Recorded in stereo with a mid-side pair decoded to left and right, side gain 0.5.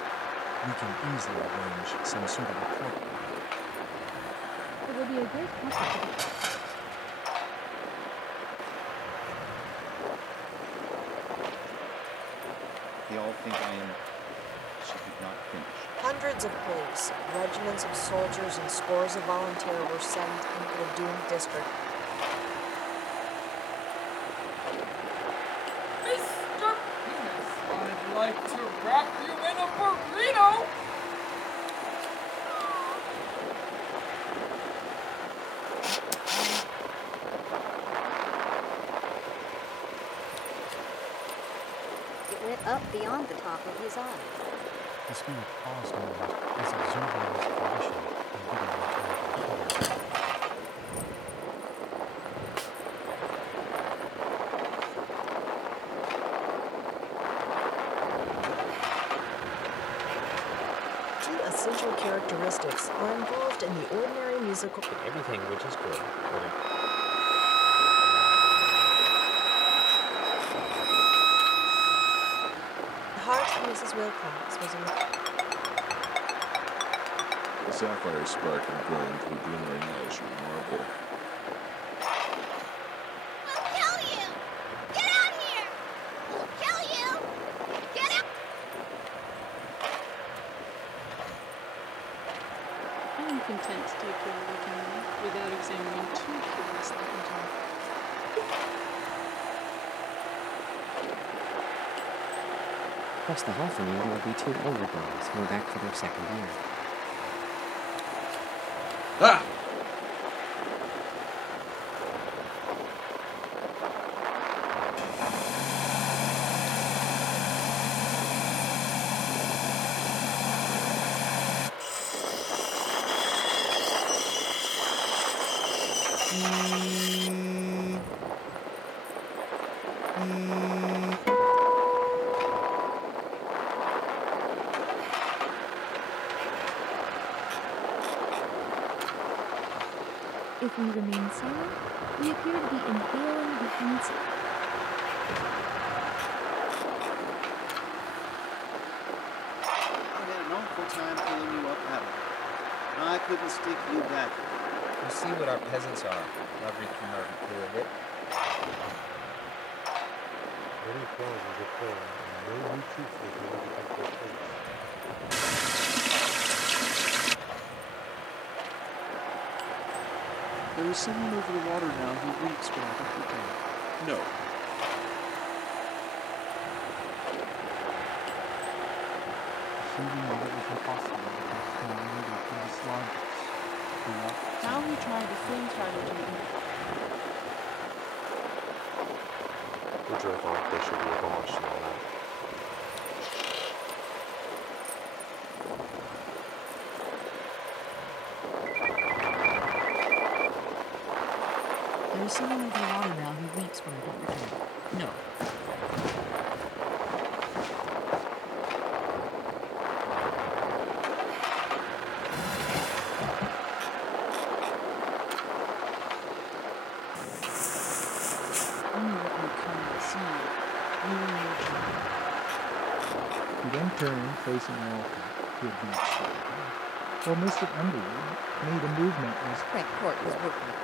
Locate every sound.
0.6 s a man speaking: 25° left
4.9 s a woman speaking: 55° right
6.2 s crushing: 15° right
13.1 s a man speaking: 60° right
16.0 s a woman speaking: 30° right
26.1 s a shout: 25° left
32.5 s a cat meowing: 25° right
35.8 s a camera shutter: 40° left
42.3 s a woman speaking: 40° left
45.1 s a man speaking: 5° left
49.4 s a door slam: 30° left
52.6 s a snare drum: 20° right
61.2 s a woman speaking: 55° left
64.9 s a man speaking: 5° left
66.6 s a violin: 40° right
73.2 s a woman speaking: 5° right
75.0 s a ringtone: 15° left
77.7 s a man speaking: 30° right
83.5 s a shout: 60° right
93.2 s a woman speaking: straight ahead
98.4 s a cowbell: 55° right
103.3 s a man speaking: 25° right
109.2 s a shout: 25° left
115.0 s a hair dryer: 70° left
121.8 s cutlery clinking: 35° left
126.3 s a phone buzzing: 15° left
131.3 s a guitar: 15° left
140.6 s a woman speaking: 50° right
150.1 s a man speaking: 70° left
155.0 s a man speaking: 40° left
160.8 s a man speaking: 55° right
165.3 s a running tap: 15° right
170.8 s a woman speaking: 15° right
179.8 s a man speaking: 45° left
184.6 s a woman speaking: 60° left
190.1 s a man speaking: 45° right
193.2 s a squeak: 55° left
198.7 s an alarm: 70° right
202.1 s a woman speaking: 35° left
204.3 s footsteps: 20° left
212.2 s a drawer: 55° left
217.2 s footsteps: 35° left
218.9 s a woman speaking: 20° left
223.6 s a man speaking: 25° right
229.7 s a woman speaking: 55° left